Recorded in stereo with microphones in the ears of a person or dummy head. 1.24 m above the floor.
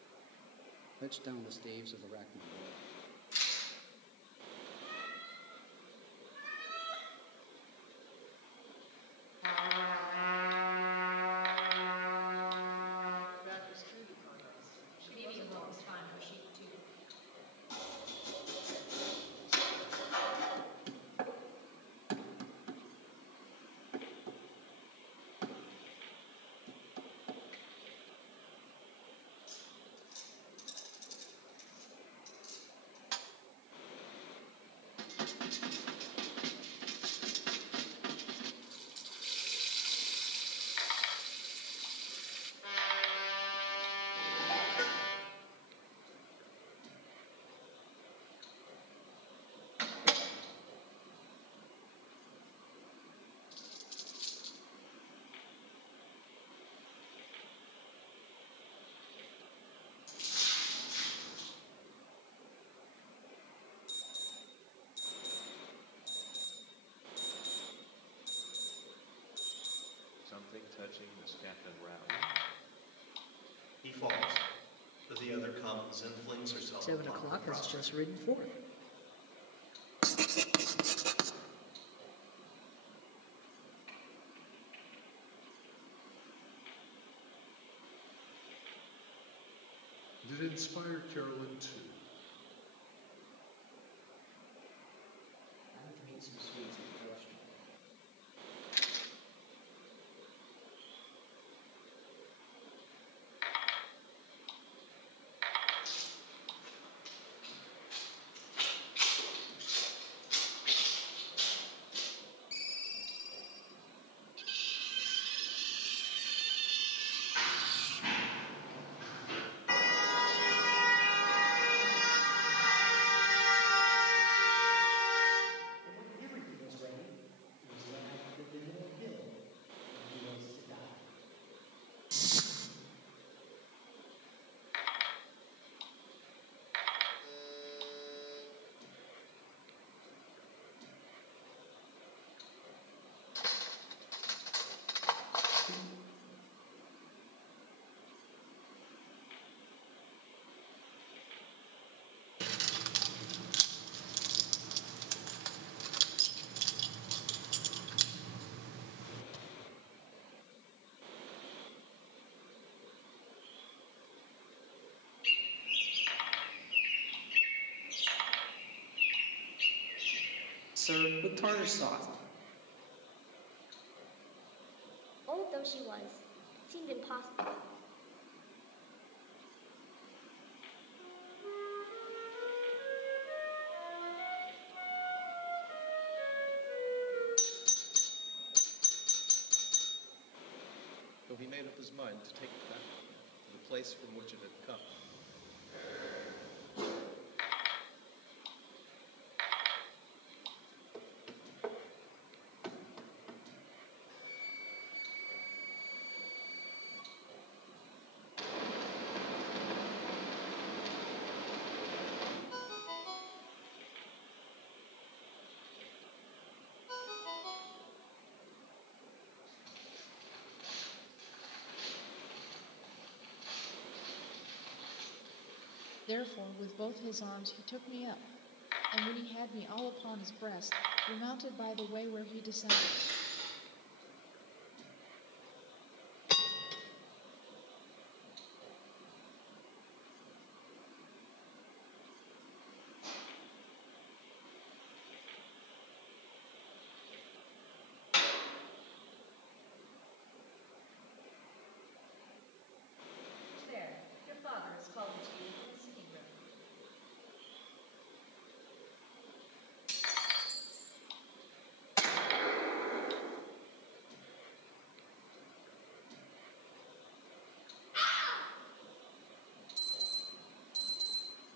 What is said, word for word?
Fetch down the staves of the rack, my lord. Something touching the Stampin' Round. He falls, but the other comes and flings herself Seven o'clock has just ridden forth. Did it inspire Carolyn too? I went to meet some sweets at the drugstore. Served with tartar sauce. Old though she was, it seemed impossible. So he made up his mind to take it back again, to the place from which it had come. Therefore, with both his arms he took me up, and when he had me all upon his breast, we mounted by the way where he descended. Who's there? Your father is calling to you from the sitting room.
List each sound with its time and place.
1.0 s a man speaking: 25° right (ahead or behind), 0.6 m
3.3 s a camera shutter: 85° left, 7 m
4.8 s a cat meowing: 15° left (ahead or behind), 4.5 m
9.4 s a trumpet: 70° left (ahead or behind), 3 m
13.4 s a woman speaking: 45° left (ahead or behind), 3.5 m
15.1 s a woman speaking: 75° left (ahead or behind), 5 m
17.7 s chopping: 90° left, 5.5 m
20.6 s knocking: 80° right, 1.5 m
27.5 s a finger snap: 20° left (ahead or behind), 3 m
29.5 s tapping: 70° left (ahead or behind), 7 m
33.1 s a pop: 60° right (ahead or behind), 0.9 m
35.0 s dishes clattering: 70° right (ahead or behind), 0.9 m
38.6 s a running tap: 5° left (ahead or behind), 1.6 m
42.6 s a trumpet: 65° left (ahead or behind), 5.5 m
44.2 s dishes clattering: 20° left (ahead or behind), 1.3 m
49.8 s a door slam: 10° right (ahead or behind), 1.5 m
53.5 s a dropped coin: 35° left (ahead or behind), 1.2 m
60.1 s a splash: 90° left, 7.5 m
63.9 s an alarm: 55° left (ahead or behind), 5.5 m
70.2 s a man speaking: 15° left (ahead or behind), 1.3 m
73.8 s a man speaking: 85° left, 3.5 m
76.8 s a man speaking: 60° left (ahead or behind), 0.8 m
80.0 s writing: 65° right (ahead or behind), 0.6 m
83.9 s a crack: 35° left (ahead or behind), 7 m
90.2 s a man speaking: 65° left (ahead or behind), 1.3 m
95.7 s a man speaking: 60° left (ahead or behind), 7.5 m
98.7 s a camera shutter: 15° left (ahead or behind), 1.0 m
105.7 s footsteps: 65° left (ahead or behind), 3 m; by 112.1 s 70° left (ahead or behind), 12 m
112.5 s a ringtone: 70° left (ahead or behind), 3 m
114.4 s cutlery clinking: 35° right (ahead or behind), 0.8 m
117.3 s running footsteps: 55° left (ahead or behind), 5.5 m; by 119.4 s 70° left (ahead or behind), 7 m
119.7 s a car horn: 80° left, 3.5 m
125.8 s a man speaking: 25° left (ahead or behind), 3.5 m
132.1 s a whoosh: 15° right (ahead or behind), 0.6 m
137.2 s a buzzer: 85° left, 6 m
143.3 s cutlery clinking: 20° left (ahead or behind), 0.7 m
145.7 s a snare drum: 80° left, 4 m
152.4 s keys jangling: 60° right (ahead or behind), 0.6 m
159.3 s a thud: 70° left (ahead or behind), 3.5 m
165.2 s a bird: 50° left (ahead or behind), 4 m
170.8 s a woman speaking: 50° right (ahead or behind), 1.1 m
175.3 s a woman speaking: 10° right (ahead or behind), 1.3 m
177.4 s a thud: 65° left (ahead or behind), 6 m
181.0 s a flute: 30° left (ahead or behind), 4.5 m
187.4 s a doorbell: 20° left (ahead or behind), 0.9 m
191.3 s a man speaking: 50° right (ahead or behind), 1.0 m
194.9 s breathing: 55° left (ahead or behind), 3.5 m
196.8 s a whoosh: 25° left (ahead or behind), 2 m
200.9 s knocking: centre (ahead or behind), 1.4 m
204.1 s a flute: 80° left, 1.6 m
208.4 s a pop: 30° left (ahead or behind), 7 m
212.5 s a ringtone: 20° left (ahead or behind), 1.7 m
219.5 s tearing paper: 30° left (ahead or behind), 8.5 m
226.1 s a woman speaking: 30° left (ahead or behind), 0.7 m
232.7 s breaking glass: 40° left (ahead or behind), 8 m
236.3 s a bell: 55° left (ahead or behind), 1.6 m
243.0 s crushing: 60° left (ahead or behind), 5 m
248.1 s a clap: 60° left (ahead or behind), 5.5 m
253.5 s a woman speaking: 55° left (ahead or behind), 5 m
259.9 s dishes clattering: 70° left (ahead or behind), 3 m
262.0 s a gunshot: 20° left (ahead or behind), 3 m
267.9 s a scream: 85° left, 4 m
269.8 s an alarm: 40° left (ahead or behind), 5.5 m